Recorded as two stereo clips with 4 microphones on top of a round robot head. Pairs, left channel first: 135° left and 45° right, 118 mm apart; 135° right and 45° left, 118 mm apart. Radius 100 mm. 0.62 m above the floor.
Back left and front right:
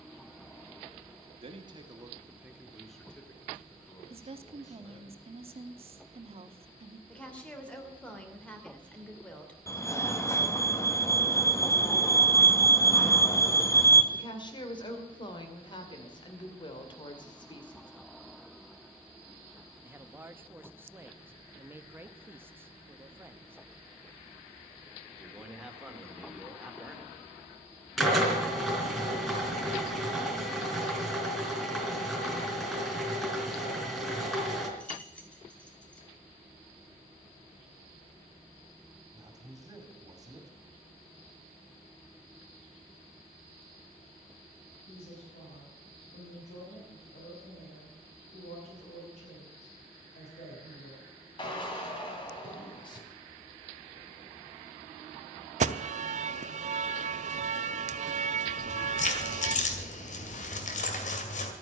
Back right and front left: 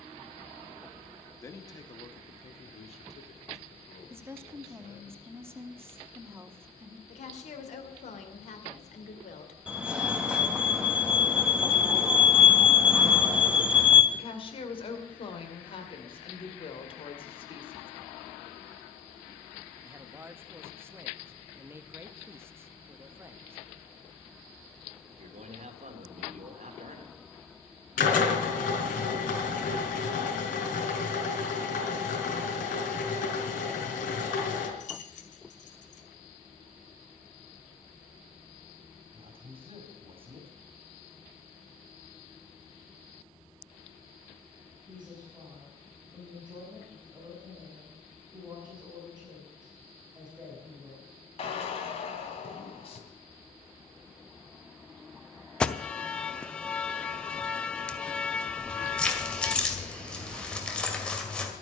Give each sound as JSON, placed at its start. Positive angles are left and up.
{"t": 1.4, "sound": "a man speaking", "azimuth_deg": -70, "distance_m": 1.9}
{"t": 4.1, "sound": "a woman speaking", "azimuth_deg": -20, "distance_m": 1.0}
{"t": 7.1, "sound": "a woman speaking", "azimuth_deg": -145, "distance_m": 2.5}
{"t": 9.7, "sound": "a fire alarm", "azimuth_deg": 115, "distance_m": 1.7}
{"t": 14.1, "sound": "a woman speaking", "azimuth_deg": -175, "distance_m": 2.5}
{"t": 19.8, "sound": "a man speaking", "azimuth_deg": 5, "distance_m": 1.0}
{"t": 25.1, "sound": "a man speaking", "azimuth_deg": 40, "distance_m": 2.0}
{"t": 28.0, "sound": "a drill", "azimuth_deg": -135, "distance_m": 3.5}
{"t": 34.8, "sound": "keys jangling", "azimuth_deg": -145, "distance_m": 1.9}
{"t": 39.1, "sound": "a man speaking", "azimuth_deg": 10, "distance_m": 2.0}
{"t": 44.9, "sound": "a woman speaking", "azimuth_deg": 125, "distance_m": 5.0}
{"t": 51.4, "sound": "a drill", "azimuth_deg": -175, "distance_m": 2.5}
{"t": 55.6, "sound": "an alarm", "azimuth_deg": -50, "distance_m": 0.7}
{"t": 58.6, "sound": "keys jangling", "azimuth_deg": 145, "distance_m": 2.0}